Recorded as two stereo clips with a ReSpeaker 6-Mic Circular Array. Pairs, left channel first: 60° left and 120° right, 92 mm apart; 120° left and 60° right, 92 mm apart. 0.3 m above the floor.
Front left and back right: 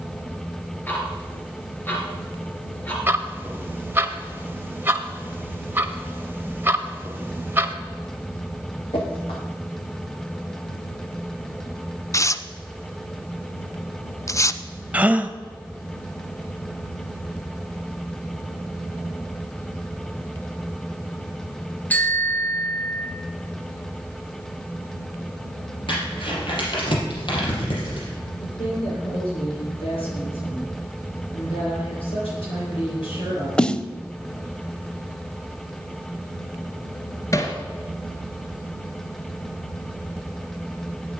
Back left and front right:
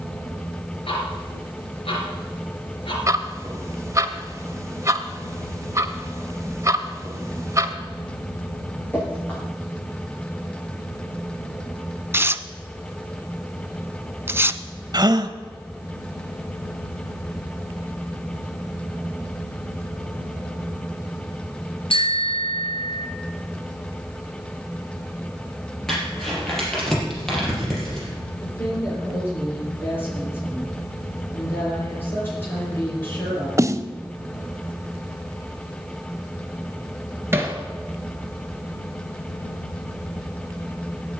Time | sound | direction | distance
0.9 | ticking | 130° left | 3.5 m
3.1 | ticking | 75° right | 1.1 m
8.9 | dripping | 50° left | 7 m
12.1 | tearing paper | 5° left | 0.6 m
14.9 | a gasp | 50° right | 0.8 m
21.9 | a bicycle bell | 135° left | 3.5 m
25.9 | crumpling | 35° left | 6 m
28.4 | a woman speaking | 55° left | 7.5 m
33.6 | a snare drum | 15° right | 0.6 m
37.3 | hammering | 5° left | 1.8 m